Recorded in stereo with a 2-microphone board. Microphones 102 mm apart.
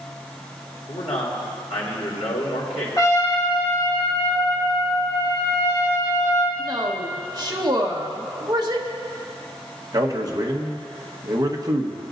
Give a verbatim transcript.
But we're not. I neither know nor care. No, sure. Was it? Helter's Wiggin. They were the clue.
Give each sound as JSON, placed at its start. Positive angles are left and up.
{"t": 0.9, "sound": "a man speaking", "side_deg": 80, "distance_m": 4.0}
{"t": 3.0, "sound": "a trumpet", "side_deg": 40, "distance_m": 2.5}
{"t": 6.6, "sound": "a woman speaking", "side_deg": -40, "distance_m": 1.3}
{"t": 9.9, "sound": "a man speaking", "side_deg": -35, "distance_m": 1.2}